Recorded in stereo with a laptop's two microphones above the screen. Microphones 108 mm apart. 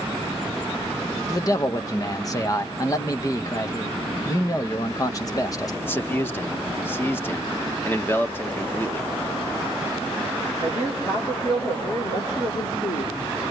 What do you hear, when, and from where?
1.3 s a man speaking: 35° left (ahead or behind), 0.6 m
5.8 s a man speaking: 20° left (ahead or behind), 1.1 m
10.6 s a woman speaking: 40° left (ahead or behind), 3.5 m